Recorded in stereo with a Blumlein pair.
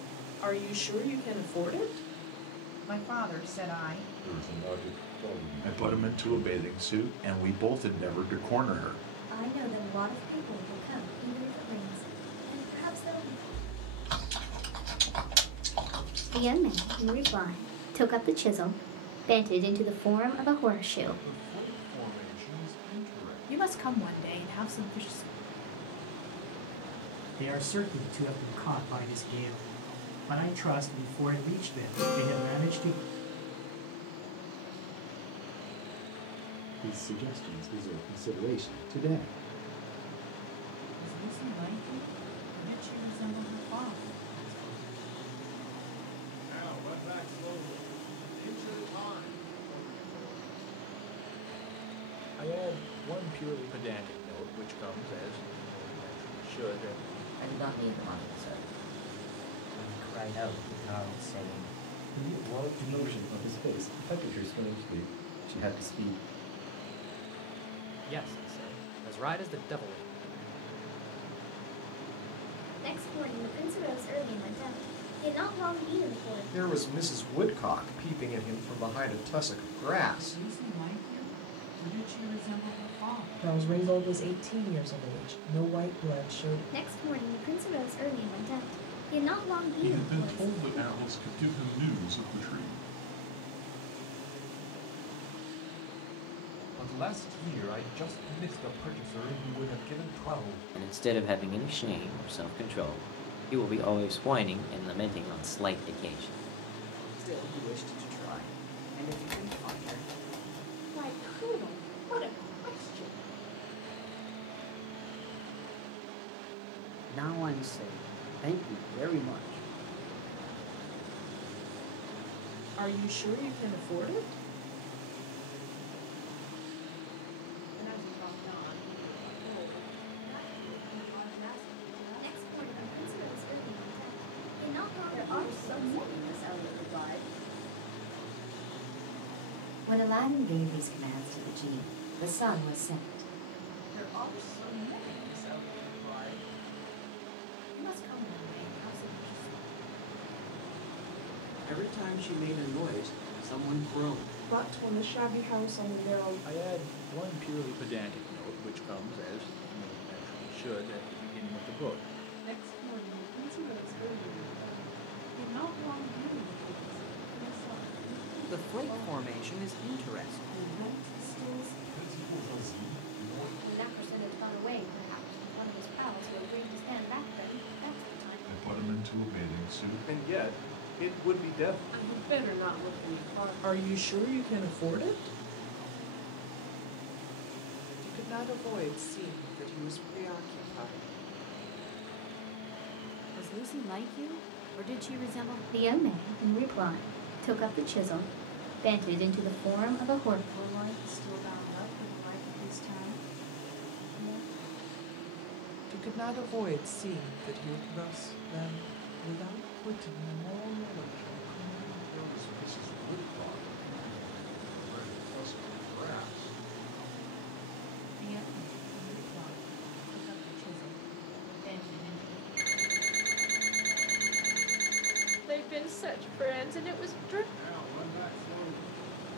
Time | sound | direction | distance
0.4 | a woman speaking | 40° left | 0.9 m
2.9 | a woman speaking | 10° left | 0.8 m
4.2 | a man speaking | 45° right | 0.7 m
5.6 | a man speaking | 50° right | 0.5 m
9.3 | a woman speaking | 65° right | 1.1 m
13.5 | chewing | 45° right | 0.9 m
16.3 | a woman speaking | 50° right | 0.6 m
21.2 | a man speaking | 55° right | 0.9 m
23.5 | a woman speaking | 50° left | 0.6 m
27.4 | a man speaking | 60° right | 1.1 m
31.9 | a guitar | 35° left | 0.8 m
36.8 | a man speaking | 40° right | 0.6 m
41.0 | a woman speaking | 55° right | 0.9 m
46.5 | a man speaking | 65° left | 0.8 m
52.4 | a man speaking | 5° left | 0.7 m
57.4 | a man speaking | 60° right | 0.9 m
59.8 | a man speaking | 30° left | 1.0 m
62.1 | a man speaking | 60° right | 0.9 m
68.1 | a man speaking | 10° right | 0.6 m
72.8 | a woman speaking | 25° left | 0.9 m
76.5 | a man speaking | 35° left | 1.0 m
80.2 | a woman speaking | 55° right | 1.0 m
83.4 | a woman speaking | 45° right | 0.8 m
86.7 | a woman speaking | 50° left | 0.5 m
89.8 | a man speaking | 50° right | 0.9 m
96.8 | a man speaking | 30° left | 1.0 m
100.8 | a man speaking | 30° left | 0.5 m
107.2 | a man speaking | 45° left | 0.8 m
109.1 | a bird | 25° left | 1.0 m
110.9 | a woman speaking | 35° left | 1.0 m
117.1 | a man speaking | 30° right | 0.5 m
122.8 | a woman speaking | 50° right | 0.7 m
127.8 | a woman speaking | 70° left | 0.6 m
132.2 | a woman speaking | 70° right | 1.1 m
135.1 | a woman speaking | 60° right | 0.6 m
139.9 | a woman speaking | 65° right | 0.8 m
143.9 | a woman speaking | 60° right | 1.1 m
147.7 | a woman speaking | 60° right | 0.7 m
151.7 | a woman speaking | 45° left | 0.9 m
154.5 | a woman speaking | 70° right | 0.9 m
156.4 | a man speaking | 5° left | 0.5 m
162.4 | a woman speaking | 60° right | 0.6 m
168.5 | a man speaking | straight ahead | 0.6 m
170.5 | a woman speaking | 60° right | 1.1 m
171.8 | a man speaking | 65° right | 1.0 m
173.6 | a woman speaking | 70° right | 0.6 m
178.5 | a man speaking | 55° right | 1.0 m
180.1 | a man speaking | 45° left | 0.7 m
181.9 | a woman speaking | 70° right | 0.5 m
183.6 | a woman speaking | 50° right | 0.7 m
188.0 | a woman speaking | 40° left | 0.8 m
193.4 | a woman speaking | 5° left | 0.5 m
195.7 | a woman speaking | 55° right | 0.5 m
200.5 | a woman speaking | 60° left | 0.8 m
205.9 | a woman speaking | 15° right | 0.6 m
207.9 | a woman speaking | 15° left | 0.9 m
212.1 | a man speaking | 65° right | 1.0 m
218.2 | a woman speaking | 15° left | 0.9 m
222.6 | an alarm clock | 65° right | 0.8 m
225.5 | a woman speaking | straight ahead | 0.6 m
227.5 | a man speaking | 65° right | 0.7 m